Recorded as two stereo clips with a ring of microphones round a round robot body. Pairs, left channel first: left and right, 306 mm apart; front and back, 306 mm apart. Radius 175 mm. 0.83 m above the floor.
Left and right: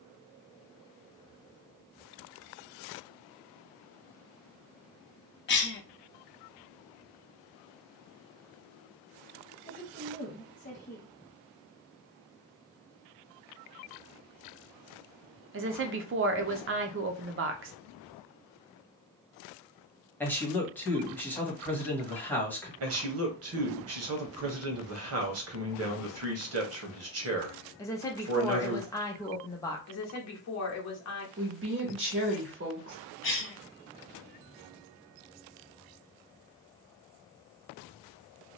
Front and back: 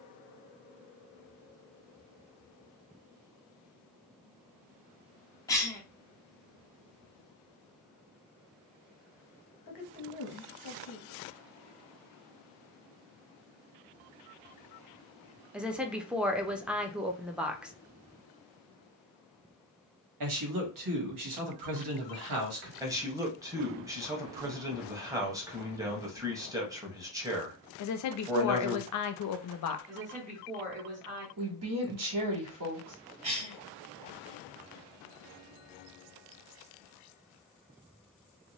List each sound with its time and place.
5.5 s a cough: 75° left, 0.8 m
9.7 s a woman speaking: 20° left, 1.0 m
15.5 s a woman speaking: 95° right, 0.6 m
20.2 s a man speaking: 175° left, 1.5 m
22.8 s a man speaking: 105° right, 1.3 m
27.8 s a woman speaking: 10° left, 0.5 m
29.9 s a woman speaking: 115° left, 1.2 m
31.4 s a woman speaking: 150° right, 1.4 m
33.2 s a cough: 130° left, 1.3 m